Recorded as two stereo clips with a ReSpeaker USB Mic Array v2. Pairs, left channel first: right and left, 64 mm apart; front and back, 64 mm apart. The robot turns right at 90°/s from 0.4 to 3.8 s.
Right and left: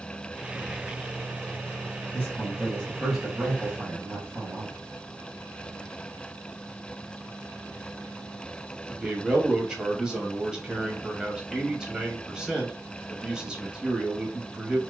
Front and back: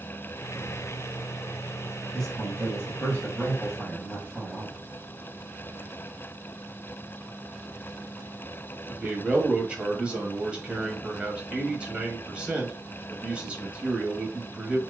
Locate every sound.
2.1 s a man speaking: 85° right, 1.2 m; by 4.8 s 65° left, 1.2 m
8.9 s a man speaking: 140° left, 0.9 m